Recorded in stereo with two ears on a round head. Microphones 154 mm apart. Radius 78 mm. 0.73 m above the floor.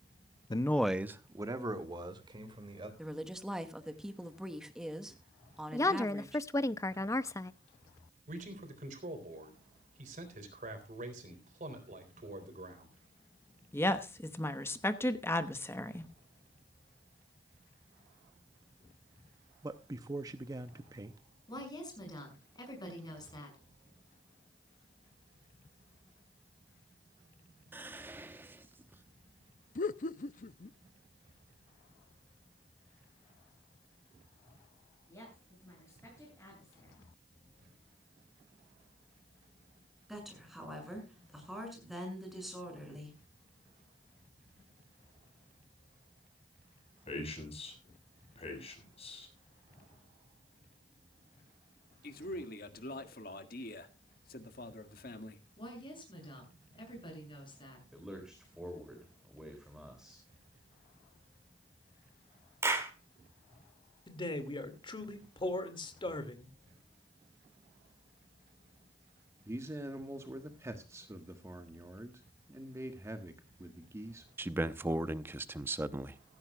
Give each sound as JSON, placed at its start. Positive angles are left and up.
{"t": 0.5, "sound": "a man speaking", "side_deg": 25, "distance_m": 0.6}
{"t": 3.0, "sound": "a woman speaking", "side_deg": -5, "distance_m": 1.0}
{"t": 5.7, "sound": "a woman speaking", "side_deg": 20, "distance_m": 0.6}
{"t": 8.3, "sound": "a man speaking", "side_deg": -45, "distance_m": 3.5}
{"t": 13.7, "sound": "a woman speaking", "side_deg": 15, "distance_m": 1.0}
{"t": 19.6, "sound": "a man speaking", "side_deg": -20, "distance_m": 0.6}
{"t": 21.5, "sound": "a woman speaking", "side_deg": 25, "distance_m": 7.0}
{"t": 27.7, "sound": "whispering", "side_deg": -10, "distance_m": 1.0}
{"t": 29.8, "sound": "laughter", "side_deg": 45, "distance_m": 0.6}
{"t": 35.1, "sound": "a woman speaking", "side_deg": 15, "distance_m": 8.5}
{"t": 40.1, "sound": "a woman speaking", "side_deg": 0, "distance_m": 7.0}
{"t": 47.1, "sound": "a man speaking", "side_deg": 35, "distance_m": 6.0}
{"t": 52.0, "sound": "a man speaking", "side_deg": 55, "distance_m": 1.7}
{"t": 55.6, "sound": "a woman speaking", "side_deg": 30, "distance_m": 8.0}
{"t": 57.9, "sound": "a man speaking", "side_deg": -5, "distance_m": 3.0}
{"t": 62.6, "sound": "a clap", "side_deg": -15, "distance_m": 2.5}
{"t": 64.1, "sound": "a man speaking", "side_deg": 30, "distance_m": 2.0}
{"t": 69.5, "sound": "a man speaking", "side_deg": -15, "distance_m": 1.3}
{"t": 74.4, "sound": "a man speaking", "side_deg": -15, "distance_m": 0.8}